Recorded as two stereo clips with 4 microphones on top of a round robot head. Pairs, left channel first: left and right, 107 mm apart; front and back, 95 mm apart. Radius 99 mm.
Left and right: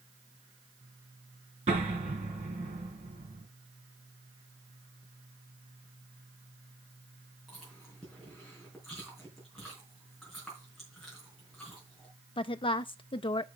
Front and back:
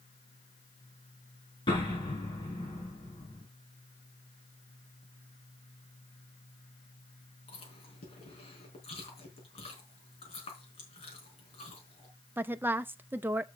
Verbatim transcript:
But at last the door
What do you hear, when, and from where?
1.7 s an explosion: 50° right, 3.5 m
7.5 s chewing: 5° left, 4.5 m
12.4 s a woman speaking: 115° left, 0.5 m